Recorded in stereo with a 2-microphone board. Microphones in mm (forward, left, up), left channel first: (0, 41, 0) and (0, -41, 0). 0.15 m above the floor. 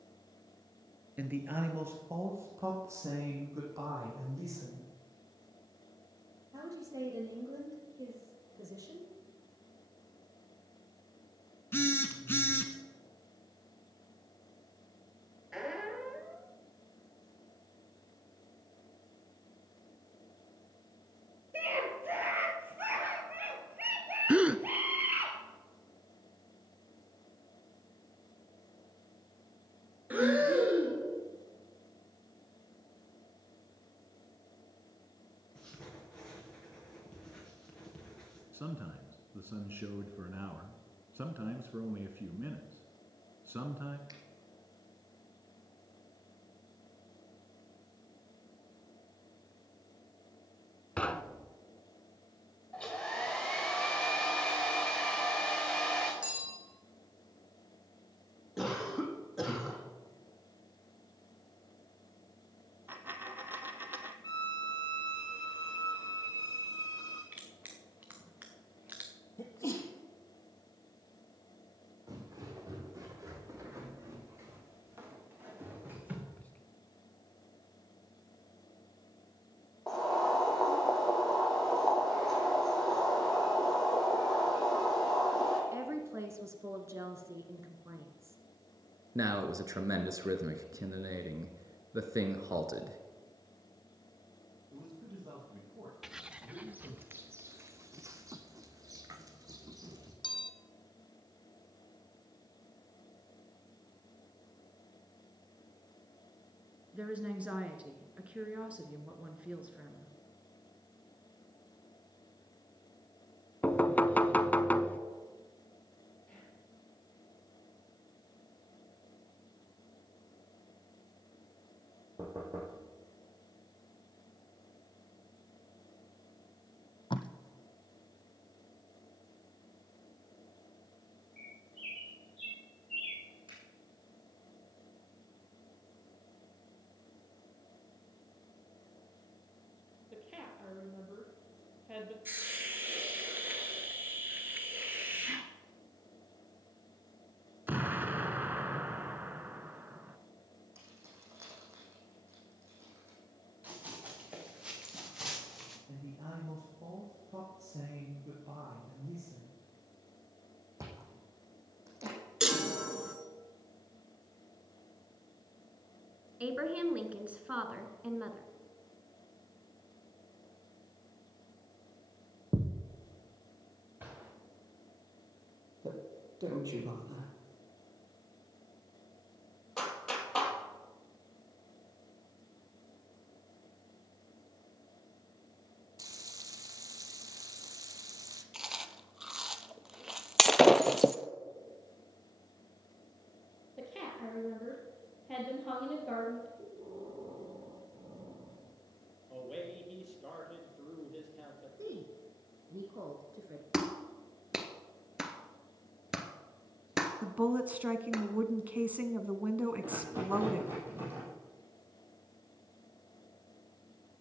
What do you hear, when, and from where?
1.2 s a man speaking: 20° right (ahead or behind), 2.0 m; by 4.8 s 40° right (ahead or behind), 7 m
6.5 s a woman speaking: 45° right (ahead or behind), 5 m
11.7 s a phone buzzing: 30° left (ahead or behind), 1.5 m
15.5 s a squeak: 5° right (ahead or behind), 1.3 m
21.5 s a scream: 25° right (ahead or behind), 3 m
24.3 s a gasp: 15° right (ahead or behind), 0.7 m
30.1 s breathing: 20° right (ahead or behind), 3 m
35.5 s writing: 10° left (ahead or behind), 7 m
38.5 s a man speaking: 30° right (ahead or behind), 1.3 m
44.1 s a finger snap: 50° right (ahead or behind), 3 m
51.0 s knocking: 15° left (ahead or behind), 0.8 m
52.7 s a hair dryer: 10° left (ahead or behind), 5 m
56.2 s a bell: 15° right (ahead or behind), 7.5 m
58.6 s a cough: 5° right (ahead or behind), 5.5 m
62.9 s a dropped coin: 25° right (ahead or behind), 1.0 m
64.2 s a violin: 55° left (ahead or behind), 3.5 m
67.3 s crushing: 20° right (ahead or behind), 2.5 m
69.4 s a sneeze: 35° left (ahead or behind), 4 m
72.1 s footsteps: 50° right (ahead or behind), 8 m; by 76.2 s 20° right (ahead or behind), 6 m
76.3 s whispering: 20° left (ahead or behind), 1.2 m
79.9 s boiling: 5° left (ahead or behind), 5.5 m
85.7 s a woman speaking: 35° right (ahead or behind), 2 m
89.2 s a man speaking: 45° right (ahead or behind), 1.7 m
94.7 s a man speaking: 60° right (ahead or behind), 6 m
96.0 s footsteps: 5° right (ahead or behind), 1.1 m; by 100.1 s 50° right (ahead or behind), 3.5 m
100.2 s a bell: 85° left, 0.9 m
106.9 s a woman speaking: 15° right (ahead or behind), 1.8 m
113.6 s knocking: 20° left (ahead or behind), 0.7 m
116.3 s whispering: 15° left (ahead or behind), 5.5 m
122.2 s knocking: 35° right (ahead or behind), 4 m
127.1 s tape being pulled: 85° left, 1.1 m
131.4 s a bird: 5° left (ahead or behind), 5.5 m
133.5 s a finger snap: 80° right, 6 m
140.1 s a woman speaking: 10° right (ahead or behind), 4 m
142.2 s a hiss: 25° right (ahead or behind), 2.0 m
147.7 s an explosion: 25° right (ahead or behind), 0.8 m
150.8 s keys jangling: 35° right (ahead or behind), 4.5 m
153.6 s running footsteps: 20° right (ahead or behind), 5 m; by 155.8 s centre (ahead or behind), 4 m
155.9 s a man speaking: 40° right (ahead or behind), 3.5 m
160.8 s chewing: 35° right (ahead or behind), 4.5 m
162.4 s a chime: 10° right (ahead or behind), 2.5 m
166.4 s a woman speaking: 15° right (ahead or behind), 2.0 m
172.5 s a thud: 55° right (ahead or behind), 1.7 m
174.0 s a gunshot: 25° right (ahead or behind), 9.5 m
175.8 s a man speaking: 50° right (ahead or behind), 4 m
179.8 s a clap: 5° left (ahead or behind), 4 m
186.0 s frying: 50° right (ahead or behind), 1.1 m
188.5 s chewing: 5° right (ahead or behind), 0.8 m
190.4 s breaking glass: 5° left (ahead or behind), 0.6 m
193.8 s a woman speaking: centre (ahead or behind), 3.5 m
196.6 s breathing: 60° right (ahead or behind), 5.5 m
199.3 s a man speaking: centre (ahead or behind), 4.5 m
201.8 s a woman speaking: 40° right (ahead or behind), 1.8 m
203.7 s a clap: 5° right (ahead or behind), 1.7 m
207.2 s a woman speaking: 20° right (ahead or behind), 1.2 m
209.8 s a rattle: 25° right (ahead or behind), 5.5 m